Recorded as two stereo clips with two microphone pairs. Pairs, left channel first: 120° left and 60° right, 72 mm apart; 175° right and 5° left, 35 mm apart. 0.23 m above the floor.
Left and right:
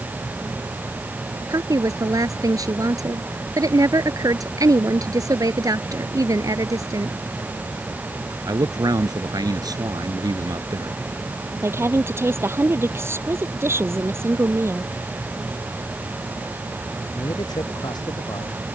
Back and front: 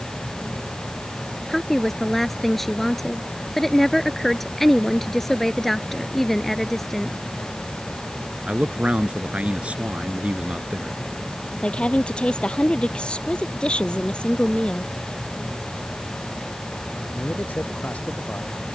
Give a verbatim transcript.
Coffee was the last thing she wanted, but it never occurred to anyone to disobey the doctor, even at a distance. I looked round for the hyena swine, but he was not there. It's like having to taste a hundred exquisite dishes in a single meal. A little tip, class to the box.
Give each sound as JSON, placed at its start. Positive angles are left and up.
{"t": 1.5, "sound": "a woman speaking", "azimuth_deg": -90}
{"t": 8.5, "sound": "a man speaking", "azimuth_deg": -45}
{"t": 11.6, "sound": "a woman speaking", "azimuth_deg": -115}
{"t": 17.1, "sound": "a man speaking", "azimuth_deg": 140}